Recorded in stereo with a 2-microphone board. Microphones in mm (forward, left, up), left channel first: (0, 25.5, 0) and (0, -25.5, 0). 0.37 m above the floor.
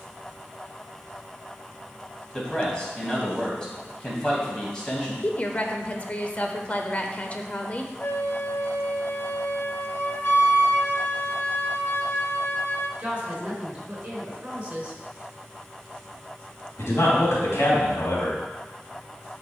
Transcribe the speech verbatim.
The press, in other words, can fight for the extension. Keep your recompense for yourself, replied the rat catcher proudly. Joss has nothing to put in but promises. He did not look at the cabinet, however.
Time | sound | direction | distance
2.3 | a man speaking | 15° left (ahead or behind) | 2.5 m
5.2 | a woman speaking | 30° left (ahead or behind) | 0.9 m
8.0 | a flute | 50° left (ahead or behind) | 0.7 m
13.0 | a woman speaking | 25° right (ahead or behind) | 3.5 m
16.8 | a man speaking | 65° left (ahead or behind) | 3 m